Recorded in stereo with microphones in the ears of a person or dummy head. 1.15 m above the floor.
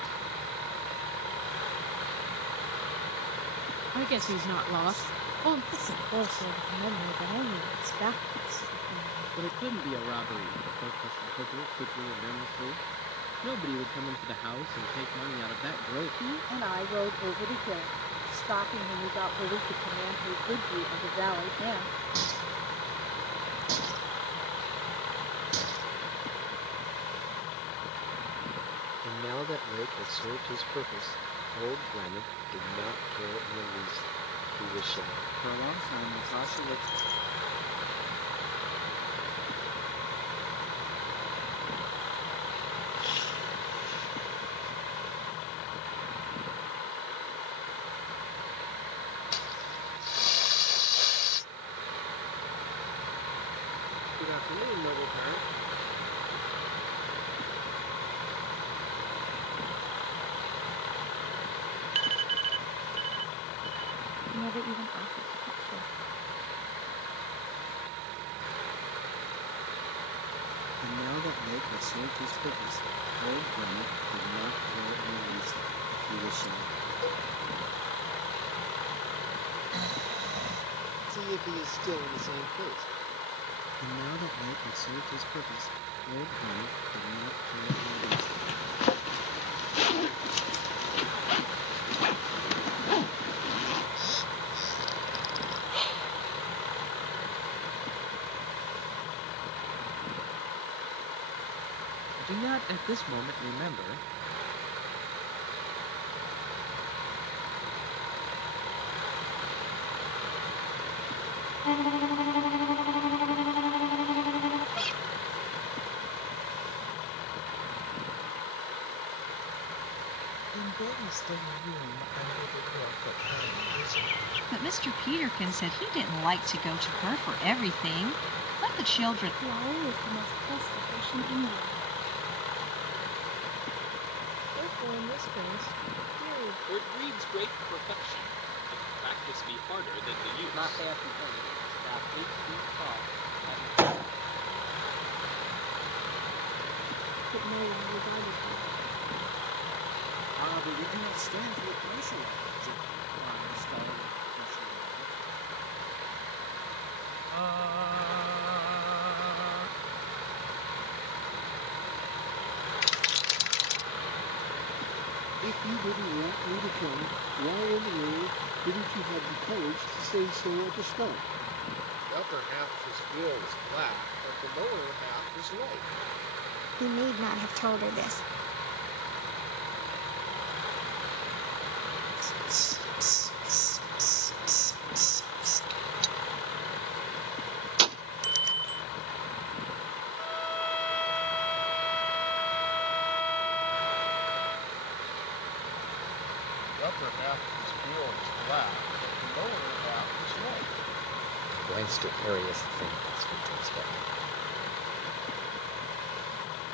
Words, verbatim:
I guess he's not lost. Well, it's a closer memory than any of its facts. But it couldn't be a robbery, the four-question hooker quickly and earnestly. Nobody would come into the house and take money out of that grate. He and I rode over the hill, stopping when we got where we could command a good view of the valley and... And now that Lake had served his purpose, old Glamour did not care in the least who was shot. For a long time, Natasha was... Good afternoon, noble parent. He never even offered to touch her. And now that Lake had served his purpose, old Glamour did not care in the least who was shot. See if he is still in the same case. And now that Lake had served his purpose, old Glamour did not care in the least. Do not at this moment remember Then there is still room under the roof at Home Visit. But Mister Peterkin said he didn't like to go to her for everything. Let the children... Lowell is the most peaceful fish in India. Therefore, in this case, Deary... For it breeds great perfection, if the practice be harder than the use. Not far from him, it's about eight feet tall. Having... But no one regarded her. Ah, but we do not stand for the commercial life, jerky, fine, scholarly fisherman. Ah. Uh... If you didn't want me to come, why in the world didn't you have the courage to say so at the start? The upper half of his bill was black, but the lower half was light. You need not have told her this. The upper half of his bill was black, but the lower half was light. I glanced at Harry as the thing passed me to inspect him.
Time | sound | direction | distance
4.0 | a woman speaking | 70° right (ahead or behind) | ?
5.7 | a woman speaking | 50° right (ahead or behind) | ?
9.4 | a man speaking | 5° right (ahead or behind) | ?
16.2 | a woman speaking | 15° right (ahead or behind) | ?
22.1 | a rattle | 45° right (ahead or behind) | ?
29.0 | a man speaking | centre (ahead or behind) | ?
35.4 | a man speaking | 70° left (ahead or behind) | ?
36.9 | a bicycle bell | 65° left (ahead or behind) | ?
43.0 | laughter | 30° left (ahead or behind) | ?
49.3 | crumpling | 55° left (ahead or behind) | ?
54.2 | a man speaking | 80° right | ?
62.0 | an alarm | 45° right (ahead or behind) | ?
64.3 | a woman speaking | 10° right (ahead or behind) | ?
70.8 | a man speaking | 65° right (ahead or behind) | ?
77.0 | a cowbell | 65° left (ahead or behind) | ?
79.7 | snoring | 55° right (ahead or behind) | ?
81.1 | a man speaking | 20° right (ahead or behind) | ?
83.8 | a man speaking | 75° left (ahead or behind) | ?
87.7 | a zipper | 40° left (ahead or behind) | ?
94.0 | a squeak | 65° left (ahead or behind) | ?
95.7 | breathing | 5° left (ahead or behind) | ?
102.2 | a man speaking | 50° right (ahead or behind) | ?
111.7 | a violin | 45° left (ahead or behind) | ?
114.8 | a guitar | centre (ahead or behind) | ?
120.5 | a woman speaking | 85° left | ?
123.2 | a bird | 80° left | ?
124.5 | a woman speaking | 5° left (ahead or behind) | ?
129.4 | a woman speaking | 30° right (ahead or behind) | ?
134.6 | a woman speaking | 55° right (ahead or behind) | ?
136.7 | a man speaking | 40° left (ahead or behind) | ?
140.5 | a man speaking | 25° right (ahead or behind) | ?
143.8 | a gunshot | 15° right (ahead or behind) | ?
147.3 | a woman speaking | 75° right (ahead or behind) | ?
150.4 | a man speaking | 65° right (ahead or behind) | ?
157.3 | singing | 85° right | ?
162.8 | a rattle | 65° left (ahead or behind) | ?
165.4 | a man speaking | 55° right (ahead or behind) | ?
172.0 | a man speaking | 50° right (ahead or behind) | ?
176.8 | a woman speaking | 75° right (ahead or behind) | ?
182.2 | a hiss | 80° right | ?
185.7 | a gunshot | 30° right (ahead or behind) | ?
188.2 | a bicycle bell | 25° right (ahead or behind) | ?
190.2 | a violin | 10° left (ahead or behind) | ?
196.7 | a man speaking | 45° left (ahead or behind) | ?
201.5 | a man speaking | 15° right (ahead or behind) | ?